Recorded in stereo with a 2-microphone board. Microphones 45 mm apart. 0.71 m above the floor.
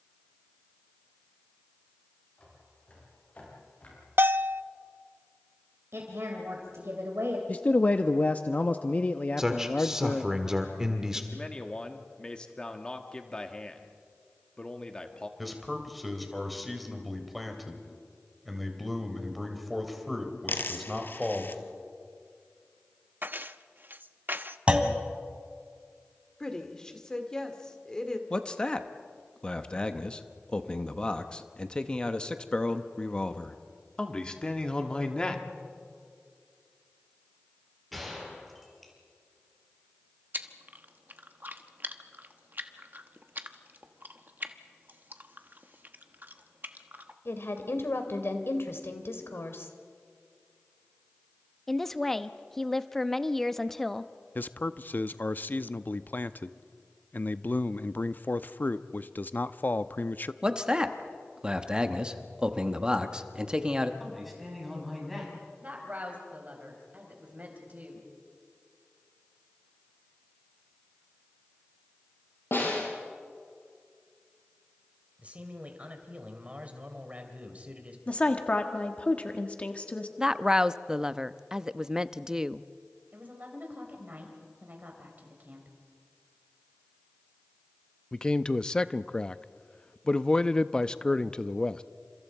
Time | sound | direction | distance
2.4 | footsteps | 30° left (ahead or behind) | 8 m
4.2 | a bell | 55° right (ahead or behind) | 0.5 m
5.9 | a woman speaking | 75° right (ahead or behind) | 3 m
7.5 | a man speaking | 35° left (ahead or behind) | 0.7 m
9.4 | a man speaking | 15° right (ahead or behind) | 1.6 m
11.3 | a man speaking | 20° left (ahead or behind) | 1.5 m
15.4 | a man speaking | centre (ahead or behind) | 3 m
20.5 | a dropped coin | 50° left (ahead or behind) | 1.3 m
23.2 | keys jangling | 45° right (ahead or behind) | 0.6 m
24.7 | a clunk | 25° right (ahead or behind) | 2 m
26.4 | a woman speaking | 15° left (ahead or behind) | 2 m
28.3 | a man speaking | 20° left (ahead or behind) | 1.0 m
34.0 | a man speaking | 20° left (ahead or behind) | 1.8 m
37.9 | a gunshot | centre (ahead or behind) | 5 m
40.3 | chewing | 45° right (ahead or behind) | 1.1 m
47.2 | a woman speaking | 65° left (ahead or behind) | 2.5 m
51.7 | a woman speaking | 10° left (ahead or behind) | 0.7 m
54.4 | a man speaking | 45° left (ahead or behind) | 0.6 m
60.4 | a man speaking | 20° right (ahead or behind) | 1.2 m
64.0 | a man speaking | centre (ahead or behind) | 6.5 m
65.6 | a woman speaking | 40° right (ahead or behind) | 5 m
72.5 | a snare drum | 65° left (ahead or behind) | 9 m
75.2 | a man speaking | 30° right (ahead or behind) | 2.5 m
78.1 | a woman speaking | 30° left (ahead or behind) | 1.5 m
80.2 | a woman speaking | 15° right (ahead or behind) | 0.5 m
83.1 | a woman speaking | 40° right (ahead or behind) | 4 m
88.1 | a man speaking | 20° left (ahead or behind) | 0.5 m